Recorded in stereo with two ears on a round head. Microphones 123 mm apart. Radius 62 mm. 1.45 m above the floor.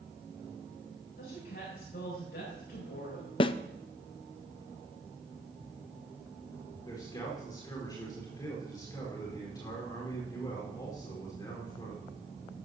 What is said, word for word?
Does your cat spells death to boredom? Their scouts and skirmishers had failed to discover that the entire army of Uel also was now in front of them.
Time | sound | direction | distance
1.2 | a woman speaking | 85° left | 6 m
3.4 | a snare drum | 40° left (ahead or behind) | 0.5 m
6.8 | a man speaking | 30° left (ahead or behind) | 4.5 m